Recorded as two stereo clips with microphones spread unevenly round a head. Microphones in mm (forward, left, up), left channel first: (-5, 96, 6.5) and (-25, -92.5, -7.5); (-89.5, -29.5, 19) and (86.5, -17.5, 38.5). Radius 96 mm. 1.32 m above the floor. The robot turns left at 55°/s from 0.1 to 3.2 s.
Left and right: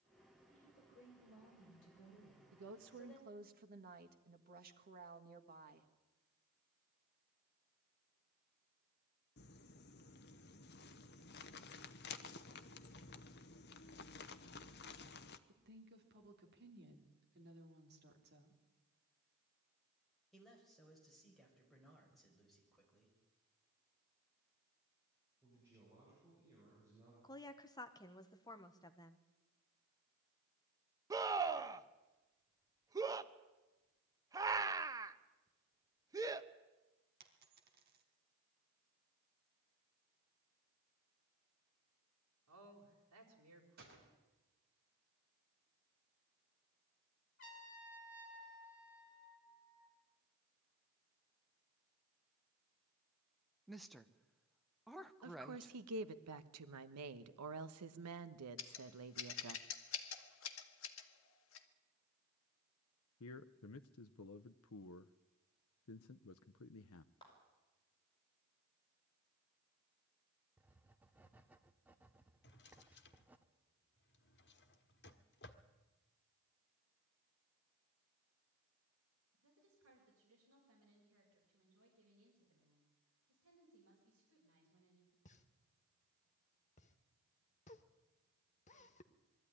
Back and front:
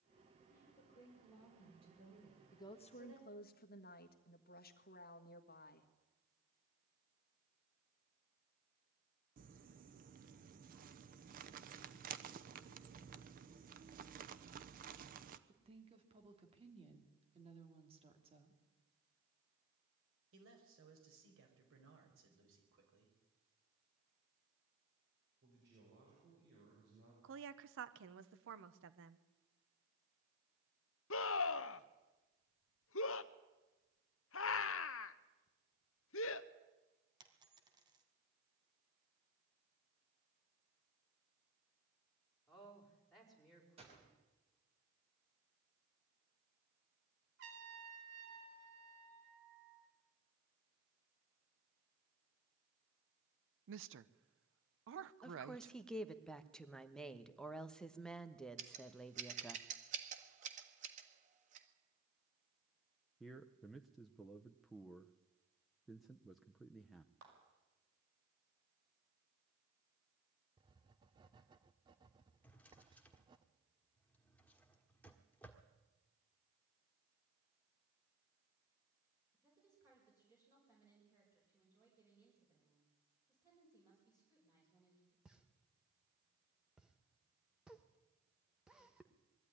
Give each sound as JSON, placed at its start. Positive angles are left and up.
{"t": 0.5, "sound": "a woman speaking", "azimuth_deg": 140, "distance_m": 7.0}
{"t": 2.5, "sound": "a woman speaking", "azimuth_deg": -100, "distance_m": 1.6}
{"t": 9.4, "sound": "crumpling", "azimuth_deg": 45, "distance_m": 0.9}
{"t": 15.5, "sound": "a woman speaking", "azimuth_deg": -55, "distance_m": 3.0}
{"t": 20.3, "sound": "a man speaking", "azimuth_deg": -5, "distance_m": 5.0}
{"t": 25.4, "sound": "a man speaking", "azimuth_deg": -20, "distance_m": 7.5}
{"t": 27.2, "sound": "a woman speaking", "azimuth_deg": 10, "distance_m": 1.1}
{"t": 31.1, "sound": "a scream", "azimuth_deg": -170, "distance_m": 1.0}
{"t": 37.2, "sound": "a dropped coin", "azimuth_deg": -55, "distance_m": 2.5}
{"t": 42.5, "sound": "a man speaking", "azimuth_deg": -85, "distance_m": 4.5}
{"t": 43.8, "sound": "a gunshot", "azimuth_deg": -50, "distance_m": 5.0}
{"t": 47.4, "sound": "a trumpet", "azimuth_deg": 30, "distance_m": 4.0}
{"t": 53.7, "sound": "a woman speaking", "azimuth_deg": -5, "distance_m": 0.9}
{"t": 55.2, "sound": "a woman speaking", "azimuth_deg": -90, "distance_m": 1.0}
{"t": 58.6, "sound": "scissors", "azimuth_deg": 60, "distance_m": 1.5}
{"t": 63.2, "sound": "a man speaking", "azimuth_deg": 95, "distance_m": 0.6}
{"t": 67.2, "sound": "a clap", "azimuth_deg": 15, "distance_m": 6.0}
{"t": 70.6, "sound": "writing", "azimuth_deg": -15, "distance_m": 1.0}
{"t": 72.4, "sound": "a drawer", "azimuth_deg": 95, "distance_m": 1.4}
{"t": 79.3, "sound": "a woman speaking", "azimuth_deg": -75, "distance_m": 5.5}
{"t": 85.2, "sound": "a pop", "azimuth_deg": 80, "distance_m": 1.2}